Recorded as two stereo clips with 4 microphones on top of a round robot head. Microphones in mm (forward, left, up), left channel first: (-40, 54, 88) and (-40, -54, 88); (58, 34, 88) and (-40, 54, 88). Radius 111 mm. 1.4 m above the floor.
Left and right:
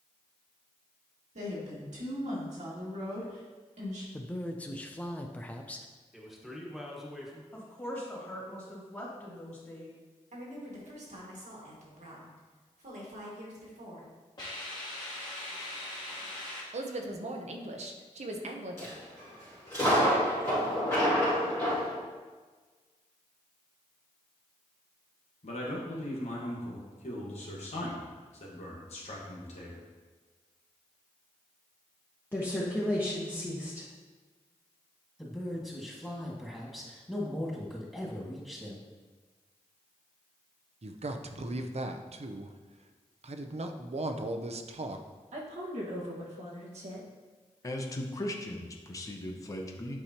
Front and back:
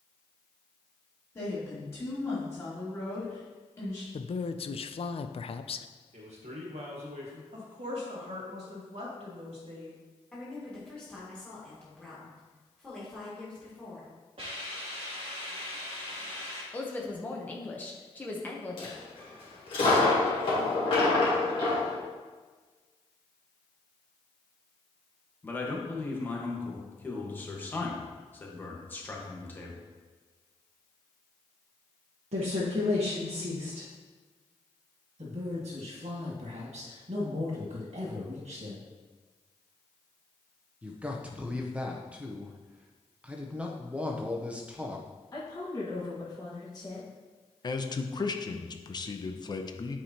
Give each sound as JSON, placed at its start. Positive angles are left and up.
{"t": 1.4, "sound": "a woman speaking", "azimuth_deg": -75, "distance_m": 2.5}
{"t": 4.1, "sound": "a man speaking", "azimuth_deg": 15, "distance_m": 0.5}
{"t": 6.1, "sound": "a man speaking", "azimuth_deg": 180, "distance_m": 1.4}
{"t": 7.5, "sound": "a woman speaking", "azimuth_deg": 155, "distance_m": 2.5}
{"t": 10.3, "sound": "a woman speaking", "azimuth_deg": -95, "distance_m": 1.8}
{"t": 14.4, "sound": "a hiss", "azimuth_deg": 140, "distance_m": 2.0}
{"t": 16.7, "sound": "a woman speaking", "azimuth_deg": -85, "distance_m": 0.8}
{"t": 18.8, "sound": "a dropped coin", "azimuth_deg": 20, "distance_m": 2.0}
{"t": 25.4, "sound": "a man speaking", "azimuth_deg": 60, "distance_m": 1.4}
{"t": 32.3, "sound": "a woman speaking", "azimuth_deg": 160, "distance_m": 1.1}
{"t": 35.2, "sound": "a man speaking", "azimuth_deg": 180, "distance_m": 1.7}
{"t": 40.8, "sound": "a man speaking", "azimuth_deg": -115, "distance_m": 0.6}
{"t": 45.3, "sound": "a woman speaking", "azimuth_deg": -70, "distance_m": 1.5}
{"t": 47.6, "sound": "a man speaking", "azimuth_deg": 35, "distance_m": 0.8}